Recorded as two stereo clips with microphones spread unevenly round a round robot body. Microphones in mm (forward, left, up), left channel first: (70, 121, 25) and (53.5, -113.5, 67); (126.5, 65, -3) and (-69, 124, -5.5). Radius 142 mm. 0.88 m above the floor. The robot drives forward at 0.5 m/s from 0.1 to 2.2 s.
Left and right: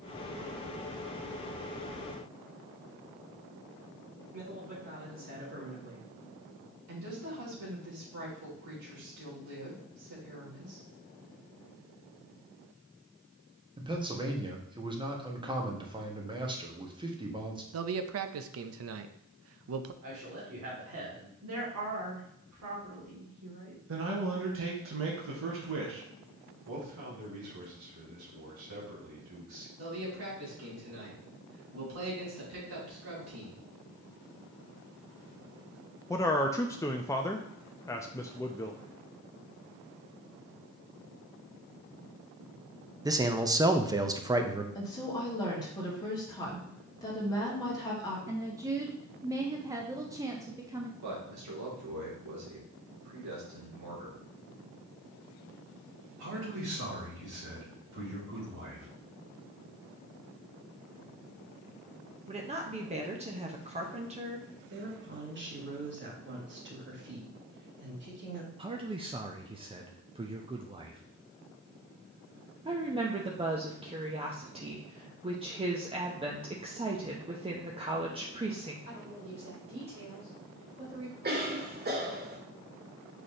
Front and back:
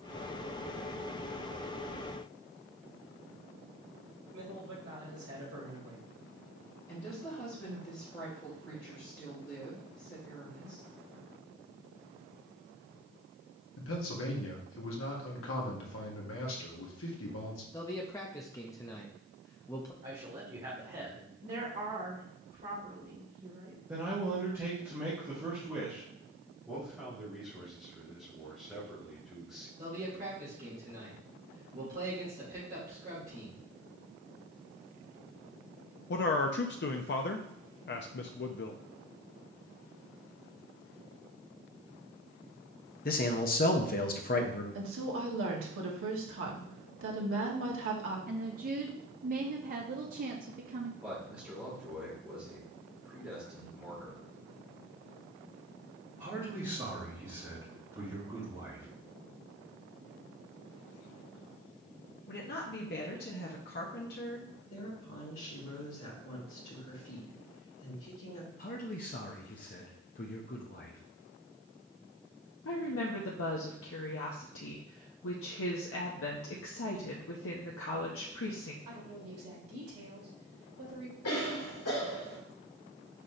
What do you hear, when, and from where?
4.3 s a man speaking: 140° right, 3.5 m
6.9 s a woman speaking: 95° right, 3 m
13.8 s a man speaking: 20° right, 1.6 m
17.7 s a man speaking: 90° right, 0.7 m
20.0 s a man speaking: 135° right, 2.5 m
21.4 s a woman speaking: 130° right, 2.5 m
23.9 s a man speaking: 120° right, 1.4 m
26.7 s a man speaking: 110° right, 2 m
29.8 s a man speaking: 135° right, 3 m
36.1 s a man speaking: 15° left, 0.6 m
43.0 s a man speaking: 15° right, 0.9 m
44.8 s a woman speaking: 155° left, 1.7 m
48.3 s a woman speaking: 175° right, 0.5 m
51.0 s a man speaking: 115° right, 2.5 m
56.2 s a man speaking: 125° right, 3 m
62.3 s a woman speaking: 30° right, 1.1 m
64.7 s a woman speaking: 50° right, 2.5 m
68.6 s a man speaking: 25° right, 0.8 m
72.7 s a woman speaking: 25° right, 0.9 m
78.8 s a woman speaking: 165° right, 3.5 m
81.2 s a cough: 45° right, 2.5 m